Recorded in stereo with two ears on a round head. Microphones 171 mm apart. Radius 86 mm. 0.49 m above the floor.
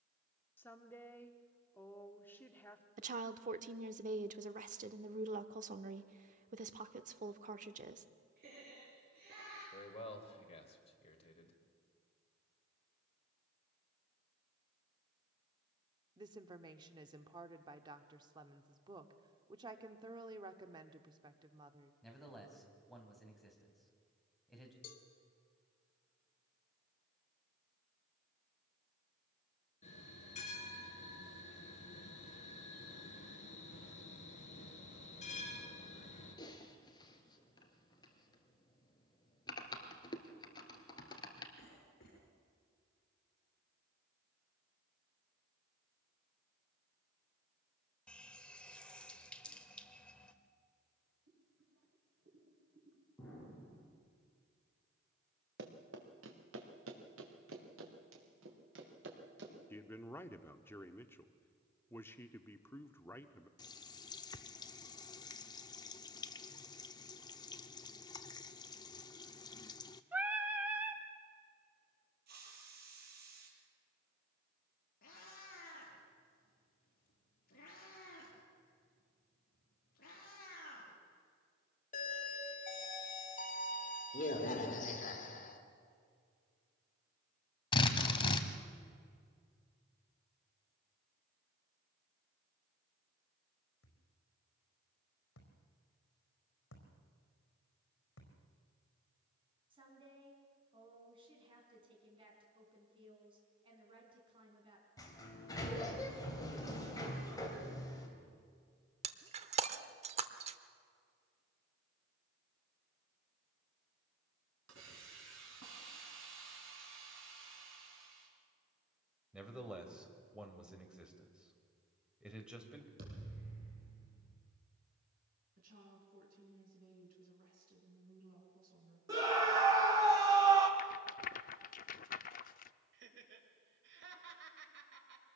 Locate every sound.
0.6 s a woman speaking: 10° left (ahead or behind), 1.2 m
3.0 s a woman speaking: 40° right (ahead or behind), 1.0 m
8.4 s laughter: 50° right (ahead or behind), 9.5 m
9.7 s a man speaking: 35° left (ahead or behind), 2.5 m
16.2 s a woman speaking: 25° right (ahead or behind), 1.1 m
22.0 s a man speaking: centre (ahead or behind), 3.5 m
24.8 s a cowbell: 45° left (ahead or behind), 1.9 m
29.8 s a bell: 40° left (ahead or behind), 3.5 m
36.4 s typing on a keyboard: 25° left (ahead or behind), 1.9 m
41.6 s a cough: 55° left (ahead or behind), 7.5 m
48.1 s a running tap: 5° left (ahead or behind), 1.3 m
51.3 s boiling: 65° right (ahead or behind), 3.5 m
53.2 s an explosion: 5° left (ahead or behind), 7.5 m
55.6 s running footsteps: 65° right (ahead or behind), 3 m; by 59.5 s 60° right (ahead or behind), 5 m
59.7 s a man speaking: 10° left (ahead or behind), 0.9 m
63.6 s a running tap: 20° left (ahead or behind), 0.6 m
70.1 s singing: 10° right (ahead or behind), 1.2 m
72.3 s a hiss: 55° right (ahead or behind), 4 m
75.0 s a cat meowing: 50° left (ahead or behind), 5.5 m
81.9 s a doorbell: 40° left (ahead or behind), 2.0 m
87.7 s a drill: 25° left (ahead or behind), 1.4 m
93.8 s a thud: 70° left (ahead or behind), 4.5 m
99.7 s a woman speaking: 30° right (ahead or behind), 5 m
105.0 s a sliding door: 20° left (ahead or behind), 3.5 m
109.0 s breaking glass: 35° right (ahead or behind), 0.9 m
114.7 s a hiss: 80° right, 5.5 m
119.3 s a man speaking: 5° right (ahead or behind), 2.5 m
123.0 s a thud: 55° right (ahead or behind), 5 m
125.6 s a woman speaking: 50° right (ahead or behind), 5 m
129.1 s a scream: 20° right (ahead or behind), 1.5 m
130.8 s a rattle: 45° left (ahead or behind), 0.5 m
132.9 s laughter: 65° right (ahead or behind), 3 m